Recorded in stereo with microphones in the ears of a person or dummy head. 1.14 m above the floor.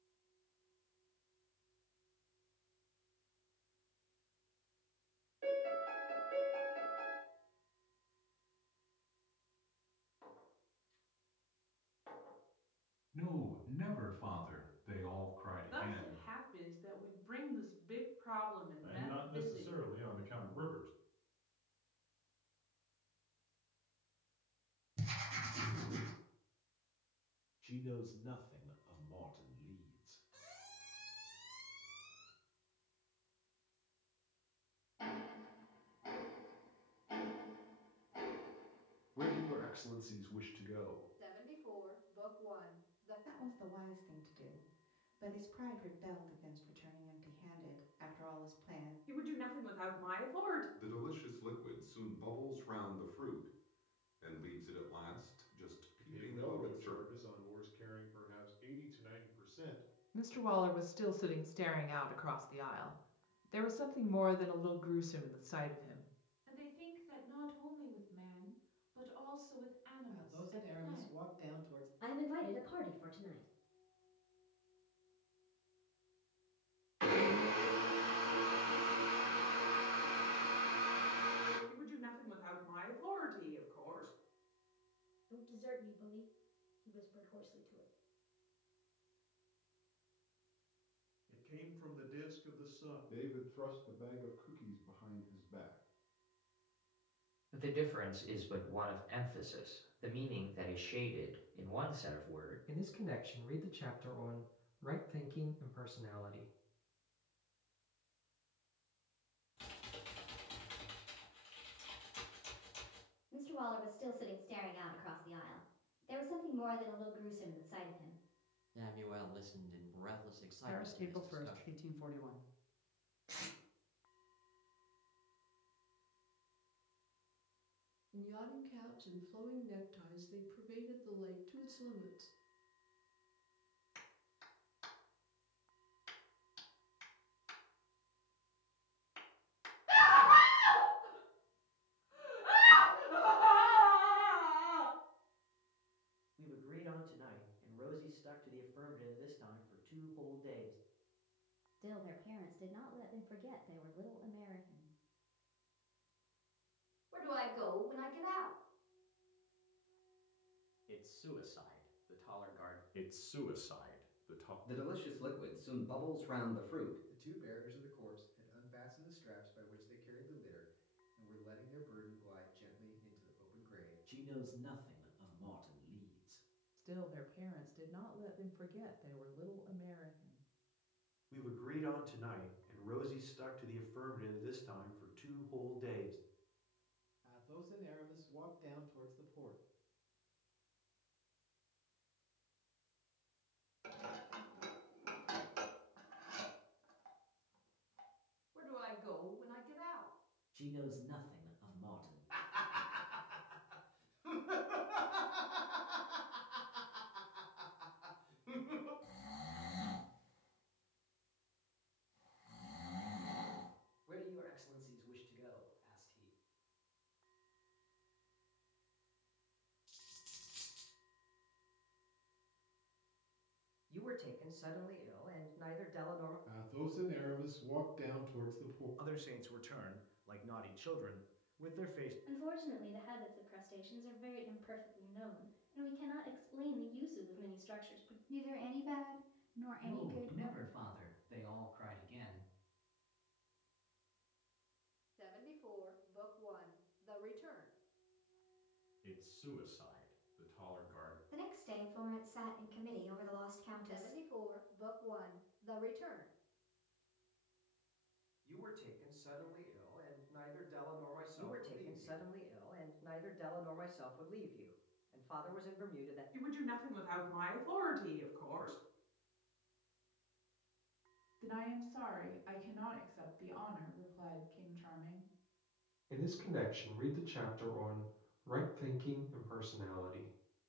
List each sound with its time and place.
5.4 s a piano: 35° right (ahead or behind), 0.8 m
10.2 s a clink: 5° left (ahead or behind), 1.4 m
13.1 s a man speaking: 5° right (ahead or behind), 1.8 m
15.7 s a woman speaking: 5° right (ahead or behind), 1.5 m
18.8 s a man speaking: 35° right (ahead or behind), 1.3 m
25.0 s writing: 30° right (ahead or behind), 0.6 m
27.6 s a man speaking: 30° left (ahead or behind), 1.1 m
30.3 s a squeak: 10° right (ahead or behind), 1.8 m
35.0 s ticking: 20° left (ahead or behind), 1.0 m
39.2 s a man speaking: 5° left (ahead or behind), 0.8 m
41.2 s a woman speaking: 55° right (ahead or behind), 1.6 m
43.2 s a woman speaking: 45° right (ahead or behind), 1.6 m
49.1 s a woman speaking: 5° right (ahead or behind), 1.4 m
50.8 s a man speaking: 65° left (ahead or behind), 1.3 m
56.0 s a man speaking: 45° right (ahead or behind), 1.3 m
60.1 s a woman speaking: 85° left, 0.6 m
66.5 s a woman speaking: 65° right (ahead or behind), 1.7 m
70.1 s a man speaking: 75° right (ahead or behind), 0.9 m
72.0 s a woman speaking: 30° left (ahead or behind), 1.0 m
77.0 s a blender: 60° right (ahead or behind), 1.8 m
81.7 s a woman speaking: 15° left (ahead or behind), 1.6 m
85.3 s a woman speaking: 30° left (ahead or behind), 1.3 m
91.3 s a man speaking: 70° right (ahead or behind), 0.9 m
93.1 s a man speaking: 25° left (ahead or behind), 0.7 m
97.5 s a man speaking: 35° right (ahead or behind), 1.0 m
102.7 s a man speaking: 10° left (ahead or behind), 2.0 m
109.6 s typing on a keyboard: 30° left (ahead or behind), 0.8 m
113.3 s a woman speaking: 25° left (ahead or behind), 1.2 m
118.8 s a man speaking: 60° right (ahead or behind), 0.7 m
120.7 s a man speaking: 75° left (ahead or behind), 0.6 m
123.3 s tape being pulled: 20° right (ahead or behind), 0.8 m
128.1 s a woman speaking: 45° right (ahead or behind), 0.9 m
133.9 s a clap: 15° left (ahead or behind), 1.7 m
139.9 s a scream: 15° left (ahead or behind), 0.6 m
146.4 s a man speaking: 25° right (ahead or behind), 0.8 m
151.8 s a woman speaking: 20° right (ahead or behind), 0.6 m
157.1 s a woman speaking: 45° right (ahead or behind), 1.7 m
160.9 s a man speaking: 80° left, 0.8 m
162.9 s a man speaking: 70° left (ahead or behind), 0.6 m
164.7 s a man speaking: 25° left (ahead or behind), 0.8 m
167.1 s a man speaking: 65° right (ahead or behind), 1.5 m
174.1 s a man speaking: 35° right (ahead or behind), 1.1 m
176.8 s a woman speaking: 15° right (ahead or behind), 0.5 m
181.3 s a man speaking: 5° left (ahead or behind), 1.1 m
187.2 s a man speaking: 70° right (ahead or behind), 0.9 m
193.8 s dishes clattering: 75° right (ahead or behind), 0.7 m
198.6 s a woman speaking: 65° right (ahead or behind), 1.0 m
200.5 s a man speaking: 55° right (ahead or behind), 0.8 m
202.3 s laughter: 5° right (ahead or behind), 1.3 m
209.0 s snoring: 50° left (ahead or behind), 0.7 m
214.1 s a man speaking: centre (ahead or behind), 1.3 m
219.9 s a dropped coin: centre (ahead or behind), 0.6 m
223.9 s a man speaking: 60° right (ahead or behind), 0.9 m
226.5 s a man speaking: 45° right (ahead or behind), 0.8 m
229.0 s a man speaking: 60° right (ahead or behind), 0.5 m
232.2 s a woman speaking: 5° left (ahead or behind), 1.6 m
238.3 s a woman speaking: 25° right (ahead or behind), 1.7 m
239.8 s a man speaking: 50° right (ahead or behind), 1.4 m
245.2 s a woman speaking: 5° right (ahead or behind), 0.7 m
249.0 s a man speaking: 10° left (ahead or behind), 1.9 m
251.3 s a woman speaking: 65° right (ahead or behind), 1.5 m
253.9 s a woman speaking: 65° right (ahead or behind), 1.2 m
258.4 s a man speaking: 45° right (ahead or behind), 1.5 m
261.4 s a man speaking: 5° left (ahead or behind), 1.0 m
266.3 s a woman speaking: 55° right (ahead or behind), 1.9 m
271.4 s a woman speaking: 60° right (ahead or behind), 1.2 m
276.1 s a man speaking: 15° right (ahead or behind), 1.3 m